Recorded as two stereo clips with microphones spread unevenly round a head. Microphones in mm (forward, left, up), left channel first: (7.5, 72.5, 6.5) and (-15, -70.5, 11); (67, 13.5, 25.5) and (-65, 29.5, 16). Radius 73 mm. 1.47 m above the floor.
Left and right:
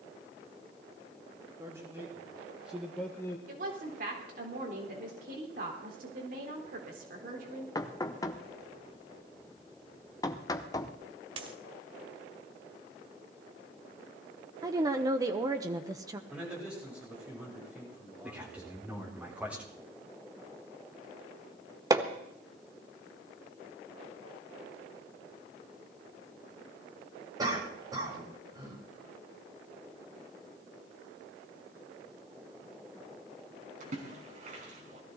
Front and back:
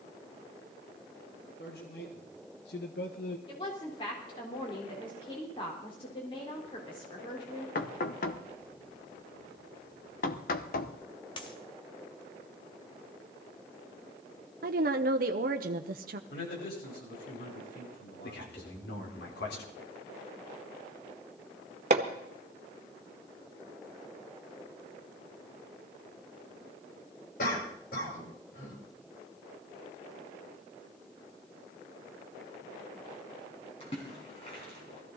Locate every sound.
1.6 s a man speaking: 30° right, 2.5 m; by 3.4 s 15° left, 0.8 m
3.5 s a woman speaking: 65° right, 3.5 m
7.8 s knocking: 15° left, 1.1 m
11.4 s a dropped coin: 55° right, 1.2 m
14.6 s a woman speaking: 165° right, 0.8 m
16.3 s a man speaking: 15° right, 10 m
18.2 s a man speaking: 15° right, 4 m
21.9 s hammering: 155° right, 1.4 m
27.4 s a cough: 30° right, 8.5 m
33.8 s a splash: 60° right, 4 m